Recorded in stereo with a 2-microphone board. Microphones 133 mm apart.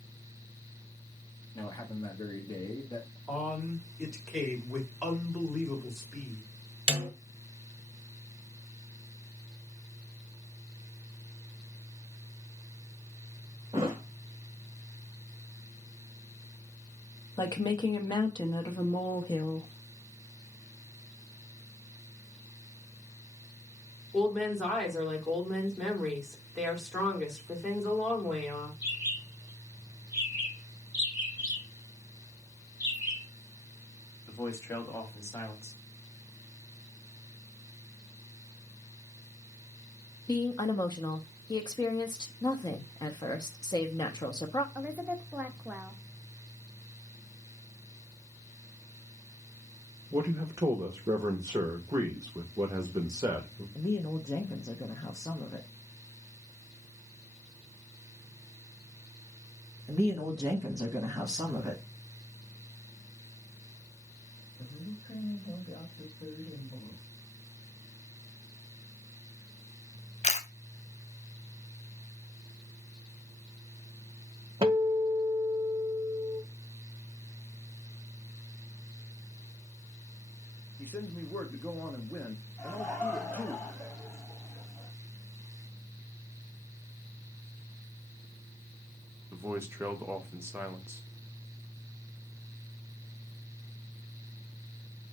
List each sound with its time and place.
1.5 s a man speaking: 35° left (ahead or behind), 1.3 m
3.3 s a man speaking: centre (ahead or behind), 1.9 m
6.9 s a snare drum: 40° right (ahead or behind), 0.7 m
13.7 s a thud: 30° right (ahead or behind), 1.5 m
17.4 s a woman speaking: 30° left (ahead or behind), 0.7 m
24.1 s a woman speaking: centre (ahead or behind), 1.7 m
28.8 s a bird: 30° left (ahead or behind), 2 m
34.3 s a man speaking: 20° left (ahead or behind), 1.0 m
40.3 s a woman speaking: 30° left (ahead or behind), 0.7 m
44.8 s a woman speaking: 10° right (ahead or behind), 0.6 m
50.1 s a man speaking: 25° right (ahead or behind), 0.7 m
53.8 s a woman speaking: 20° left (ahead or behind), 0.5 m
59.9 s a woman speaking: 30° right (ahead or behind), 1.2 m
64.6 s a woman speaking: 40° left (ahead or behind), 1.9 m
70.2 s a camera shutter: 50° left (ahead or behind), 0.5 m
74.6 s a guitar: 40° right (ahead or behind), 0.6 m
80.8 s a man speaking: 15° left (ahead or behind), 0.7 m
82.6 s laughter: centre (ahead or behind), 2 m
89.3 s a man speaking: 15° right (ahead or behind), 0.5 m